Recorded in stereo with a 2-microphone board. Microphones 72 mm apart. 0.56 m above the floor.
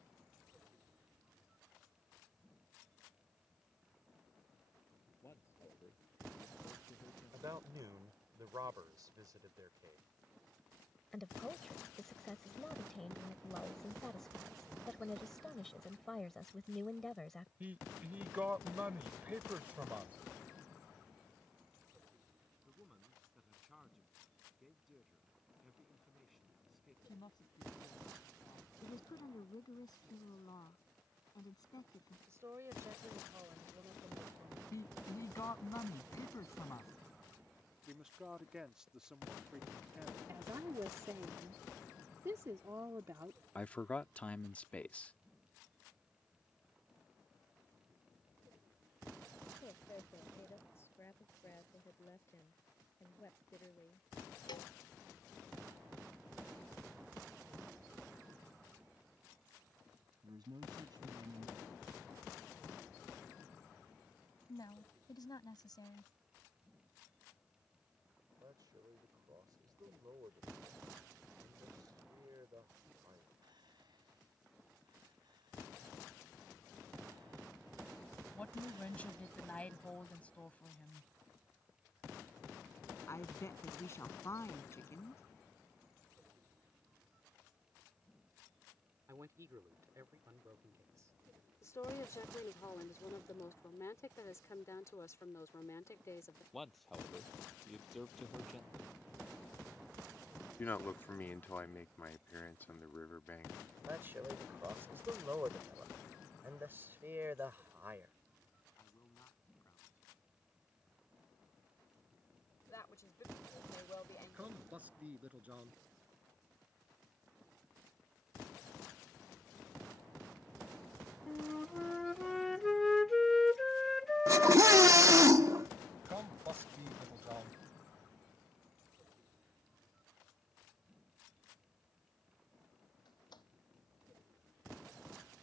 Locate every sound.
5.2 s a man speaking: 35° left (ahead or behind)
7.3 s a man speaking: 55° right (ahead or behind)
11.1 s a woman speaking: 5° left (ahead or behind)
17.6 s a man speaking: 20° right (ahead or behind)
22.6 s a man speaking: centre (ahead or behind)
27.1 s a woman speaking: 70° left (ahead or behind)
28.8 s a woman speaking: 60° left (ahead or behind)
32.3 s a woman speaking: 35° right (ahead or behind)
34.7 s a man speaking: 45° left (ahead or behind)
37.9 s a man speaking: 10° right (ahead or behind)
40.3 s a woman speaking: 40° right (ahead or behind)
43.5 s a man speaking: 20° left (ahead or behind)
49.6 s a woman speaking: 30° left (ahead or behind)
54.5 s a cowbell: 80° left
60.2 s a man speaking: 65° right (ahead or behind)
64.5 s a woman speaking: 60° left (ahead or behind)
68.4 s a man speaking: 60° right (ahead or behind)
73.4 s whispering: 75° right (ahead or behind)
78.3 s a woman speaking: 20° left (ahead or behind)
83.1 s a woman speaking: 35° left (ahead or behind)
89.1 s a man speaking: 40° right (ahead or behind)
91.6 s a woman speaking: 40° left (ahead or behind)
96.5 s a man speaking: centre (ahead or behind)
100.6 s a man speaking: 25° left (ahead or behind)
103.9 s a man speaking: 30° right (ahead or behind)
108.8 s a man speaking: 40° left (ahead or behind)
112.7 s a woman speaking: 45° left (ahead or behind)
114.3 s a man speaking: 20° right (ahead or behind)
121.3 s a flute: centre (ahead or behind)
124.3 s a scream: 40° right (ahead or behind)
126.1 s a man speaking: 30° right (ahead or behind)
133.1 s a door slam: 70° left (ahead or behind)